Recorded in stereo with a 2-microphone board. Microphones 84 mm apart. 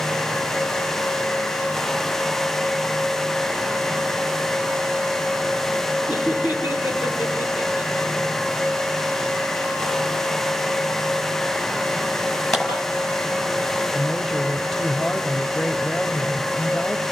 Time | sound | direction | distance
6.1 | laughter | 20° right (ahead or behind) | 5.5 m
12.5 | a clap | 5° left (ahead or behind) | 5 m
13.9 | a woman speaking | 5° left (ahead or behind) | 1.2 m